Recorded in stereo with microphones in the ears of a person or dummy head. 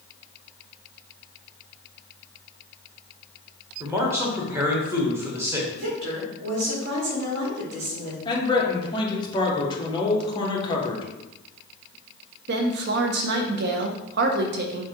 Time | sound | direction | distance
3.8 | a man speaking | 10° right (ahead or behind) | 1.0 m
5.8 | a woman speaking | 55° right (ahead or behind) | 1.7 m
8.2 | a man speaking | 25° left (ahead or behind) | 1.0 m
12.5 | a woman speaking | 55° right (ahead or behind) | 0.6 m